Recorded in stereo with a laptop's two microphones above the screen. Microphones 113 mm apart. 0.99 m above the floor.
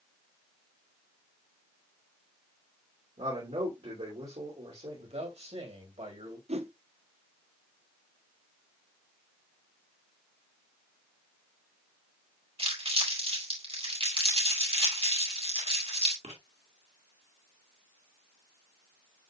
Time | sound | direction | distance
3.2 | a man speaking | 75° right (ahead or behind) | 2.5 m
5.0 | a man speaking | 70° right (ahead or behind) | 2.5 m
6.5 | a whoosh | 65° right (ahead or behind) | 0.7 m
12.6 | crumpling | 60° right (ahead or behind) | 4.5 m
16.2 | writing | 70° right (ahead or behind) | 2 m